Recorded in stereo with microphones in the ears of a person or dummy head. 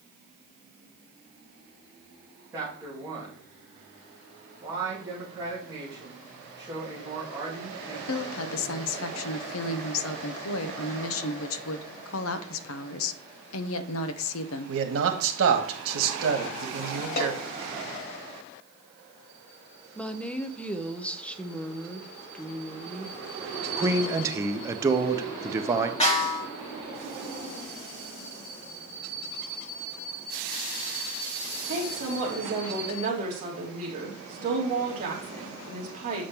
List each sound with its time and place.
2.5 s a man speaking: 15° right (ahead or behind), 2.5 m
8.1 s a woman speaking: 75° left (ahead or behind), 0.7 m
14.7 s a man speaking: 75° right (ahead or behind), 1.3 m
17.2 s a snare drum: 50° left (ahead or behind), 1.6 m
19.9 s a woman speaking: 10° left (ahead or behind), 0.7 m
23.8 s a man speaking: 20° right (ahead or behind), 0.7 m
26.0 s a snare drum: 30° left (ahead or behind), 2.5 m
31.7 s a woman speaking: 45° right (ahead or behind), 2 m